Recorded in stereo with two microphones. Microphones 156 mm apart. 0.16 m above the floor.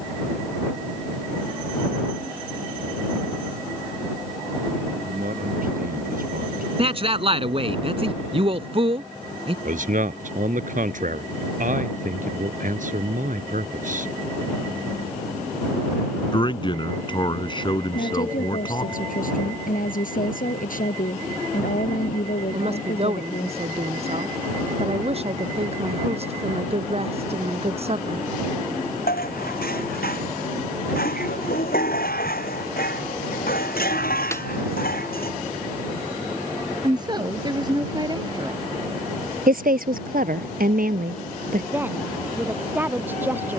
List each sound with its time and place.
4.9 s a man speaking: 65° right (ahead or behind)
6.8 s a man speaking: 40° right (ahead or behind)
9.7 s a man speaking: 60° right (ahead or behind)
16.3 s a man speaking: 30° left (ahead or behind)
17.9 s a woman speaking: 65° left (ahead or behind)
22.5 s a woman speaking: 40° right (ahead or behind)
29.1 s dishes clattering: 75° left (ahead or behind)
34.3 s a snare drum: 15° left (ahead or behind)
36.8 s a woman speaking: 25° right (ahead or behind)
39.5 s a woman speaking: 65° right (ahead or behind)
41.7 s a woman speaking: 10° right (ahead or behind)